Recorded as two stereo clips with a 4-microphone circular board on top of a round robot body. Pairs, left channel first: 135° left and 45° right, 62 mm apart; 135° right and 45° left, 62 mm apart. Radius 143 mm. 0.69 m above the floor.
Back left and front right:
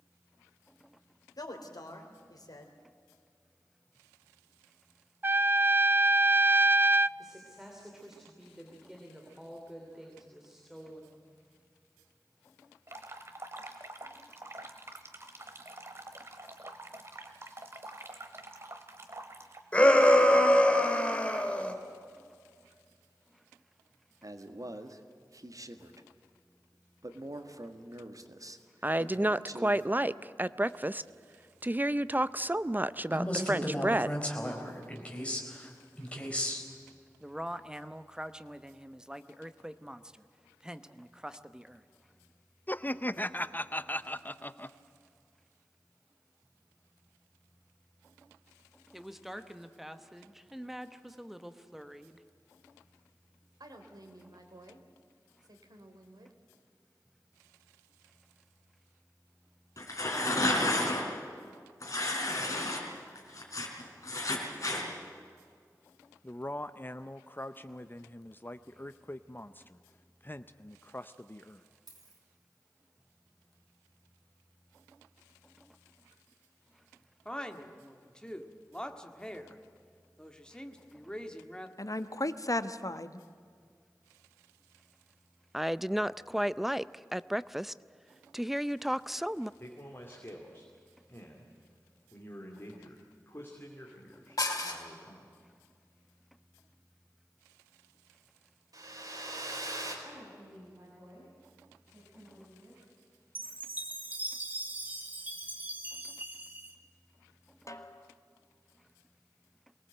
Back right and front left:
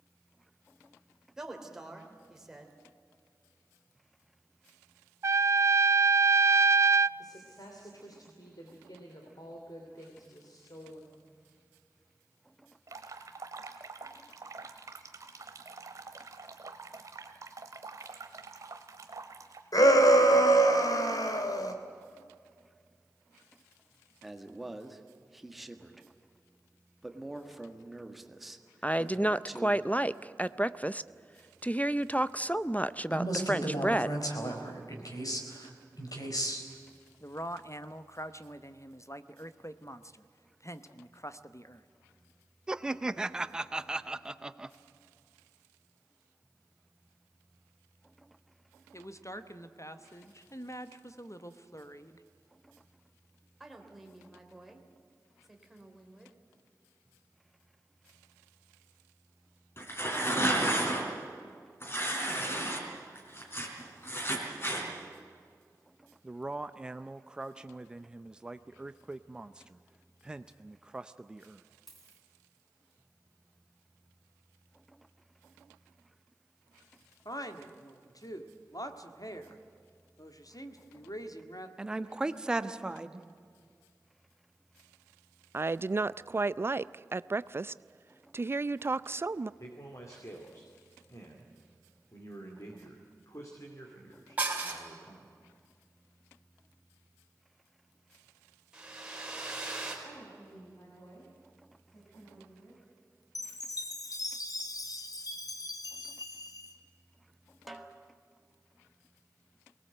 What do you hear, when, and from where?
1.4 s a man speaking: 125° left, 3 m
5.2 s a trumpet: 10° left, 0.5 m
7.2 s a woman speaking: 130° right, 3 m
12.9 s dripping: 5° left, 0.8 m
19.7 s a shout: 155° right, 2.5 m
24.2 s a man speaking: 45° right, 1.8 m
28.8 s a woman speaking: 85° right, 0.7 m
33.1 s a woman speaking: 155° right, 4.5 m
37.2 s a man speaking: 120° right, 1.0 m
42.7 s laughter: 110° left, 1.0 m
48.9 s a woman speaking: 130° right, 1.3 m
53.6 s a woman speaking: 40° right, 3 m
59.8 s tearing paper: 175° left, 4 m
66.2 s a man speaking: 110° left, 0.7 m
71.9 s a dropped coin: 50° right, 4.5 m
77.2 s a woman speaking: 150° right, 1.7 m
81.8 s a woman speaking: 120° left, 1.1 m
85.5 s a woman speaking: 40° left, 0.6 m
89.6 s a man speaking: 170° right, 2.5 m
94.4 s dishes clattering: 110° left, 3.5 m
98.7 s a hair dryer: 35° right, 4.5 m
100.0 s a woman speaking: 90° right, 5 m
103.3 s a chime: 110° right, 1.1 m
107.7 s a snare drum: 135° left, 1.7 m